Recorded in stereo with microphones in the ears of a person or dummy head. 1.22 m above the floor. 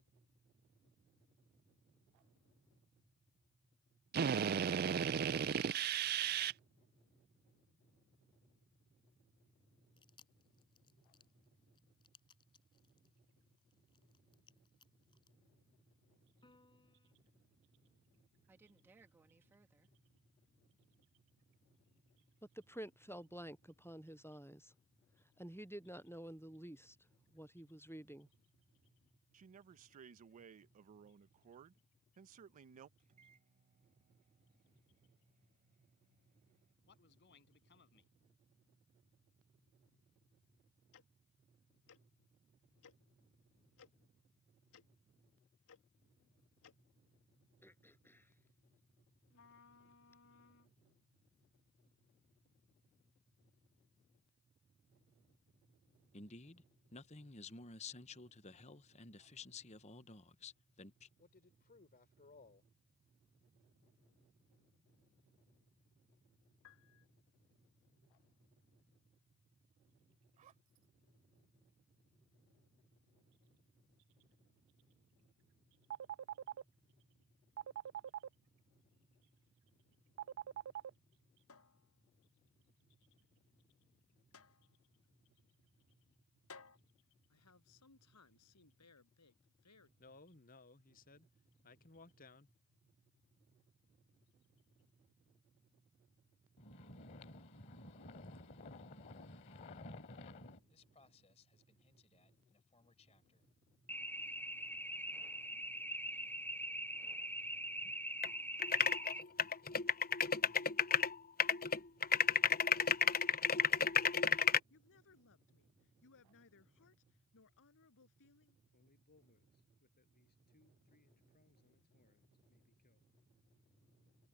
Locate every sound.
4.1 s a drill: 45° right (ahead or behind)
10.0 s chewing: 20° left (ahead or behind)
16.4 s a piano: 20° left (ahead or behind)
18.5 s a woman speaking: 15° right (ahead or behind)
22.4 s a woman speaking: 10° left (ahead or behind)
29.3 s a man speaking: 40° right (ahead or behind)
33.0 s a microwave: 45° right (ahead or behind)
36.9 s a man speaking: 55° left (ahead or behind)
40.9 s ticking: 65° left (ahead or behind)
47.6 s throat clearing: 10° left (ahead or behind)
49.3 s a trumpet: 65° left (ahead or behind)
56.1 s a man speaking: 30° left (ahead or behind)
61.2 s a man speaking: 40° left (ahead or behind)
66.6 s a piano: 65° left (ahead or behind)
70.4 s a zipper: 40° right (ahead or behind)
75.9 s a phone ringing: 70° right (ahead or behind)
81.5 s a cupboard door: 60° left (ahead or behind)
87.3 s a man speaking: 90° left
90.0 s a man speaking: 40° left (ahead or behind)
96.6 s snoring: 30° left (ahead or behind)
100.7 s a man speaking: 30° left (ahead or behind)
103.9 s an alarm: 5° left (ahead or behind)
108.2 s typing on a keyboard: 40° left (ahead or behind)
114.7 s a woman speaking: 65° left (ahead or behind)
118.7 s a man speaking: 45° left (ahead or behind)